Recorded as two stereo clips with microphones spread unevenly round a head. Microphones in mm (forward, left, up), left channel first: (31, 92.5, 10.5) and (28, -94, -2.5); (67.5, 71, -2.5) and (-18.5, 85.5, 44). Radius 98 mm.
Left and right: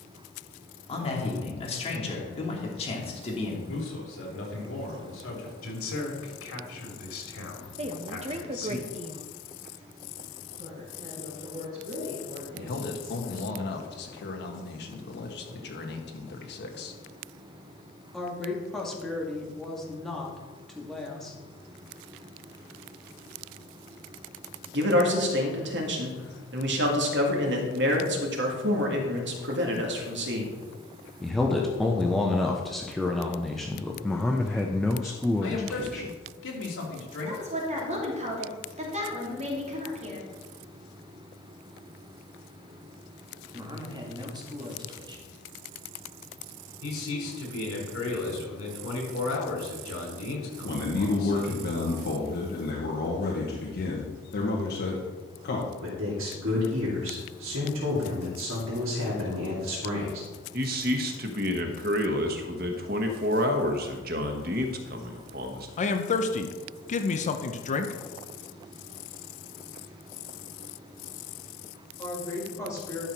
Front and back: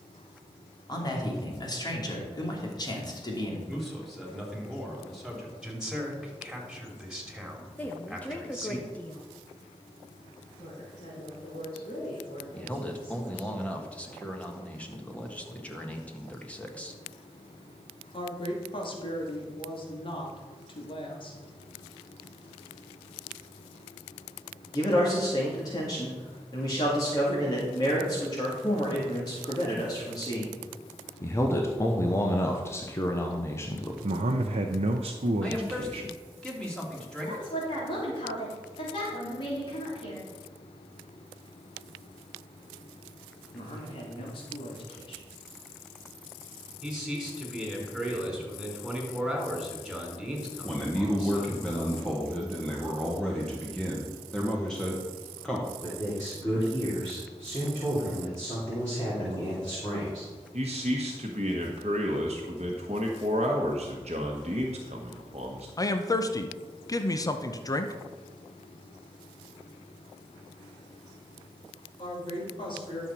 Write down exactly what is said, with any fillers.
On that evening, a stranger who might have chanced to be in Muso said nothing more on the subject. Genseric captured this town. They only drink a great deal. He held it only long enough to secure a nomination to the legislature in eighteen thirty-six. Our great prosperity was not to last. Give it our sustained attention, and we shall discover in it merits which our former ignorance prevented us from seeing. He held it only long enough to secure a nomination to the... Muhammad had no school education. I am thirsty. Give me something to drink. That's what that woman called it. That's that one who made me come up here. Muhammad had no school education. He ceased to be an imperialist within twenty-four hours of John Dean's coming. When the needlework had been unfolded and they were all ready to begin, their mother said, "Come." Benedict's good ears soon told him that something was happening in the Springs. He ceased to be an imperialist within twenty-four hours of John Dean's coming upon us. I am thirsty. Give me something to drink. Our great prosperity.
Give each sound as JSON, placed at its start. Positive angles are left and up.
{"t": 0.9, "sound": "a man speaking", "azimuth_deg": 30, "distance_m": 2.5}
{"t": 3.7, "sound": "a man speaking", "azimuth_deg": 80, "distance_m": 3.5}
{"t": 5.6, "sound": "a man speaking", "azimuth_deg": 90, "distance_m": 3.0}
{"t": 7.8, "sound": "a woman speaking", "azimuth_deg": -50, "distance_m": 0.8}
{"t": 10.6, "sound": "a woman speaking", "azimuth_deg": -50, "distance_m": 3.0}
{"t": 12.5, "sound": "a man speaking", "azimuth_deg": 60, "distance_m": 1.8}
{"t": 18.1, "sound": "a woman speaking", "azimuth_deg": 0, "distance_m": 2.0}
{"t": 24.7, "sound": "a man speaking", "azimuth_deg": -70, "distance_m": 2.0}
{"t": 31.2, "sound": "a man speaking", "azimuth_deg": 0, "distance_m": 0.9}
{"t": 34.0, "sound": "a man speaking", "azimuth_deg": 180, "distance_m": 0.6}
{"t": 35.4, "sound": "a man speaking", "azimuth_deg": 70, "distance_m": 3.0}
{"t": 37.2, "sound": "a woman speaking", "azimuth_deg": -40, "distance_m": 3.0}
{"t": 43.5, "sound": "a man speaking", "azimuth_deg": -25, "distance_m": 2.0}
{"t": 46.8, "sound": "a man speaking", "azimuth_deg": 85, "distance_m": 4.5}
{"t": 50.6, "sound": "a man speaking", "azimuth_deg": 60, "distance_m": 1.6}
{"t": 55.8, "sound": "a man speaking", "azimuth_deg": -80, "distance_m": 2.5}
{"t": 60.5, "sound": "a man speaking", "azimuth_deg": -135, "distance_m": 1.2}
{"t": 65.8, "sound": "a man speaking", "azimuth_deg": 40, "distance_m": 0.8}
{"t": 72.0, "sound": "a woman speaking", "azimuth_deg": 15, "distance_m": 5.0}